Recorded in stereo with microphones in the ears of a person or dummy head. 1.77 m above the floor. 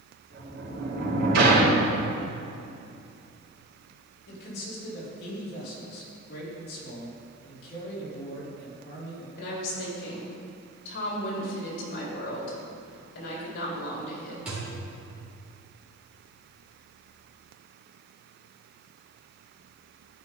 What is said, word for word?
It consisted of eighty vessels, great and small, and carried aboard an army of... And I was thinking, Tom wouldn't fit into my world, and I could not belong to him.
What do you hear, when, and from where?
0.3 s a sliding door: 65° right (ahead or behind), 3.5 m
4.3 s a man speaking: 55° left (ahead or behind), 3.5 m
9.4 s a woman speaking: 65° left (ahead or behind), 3 m
14.4 s a thud: 5° right (ahead or behind), 2.5 m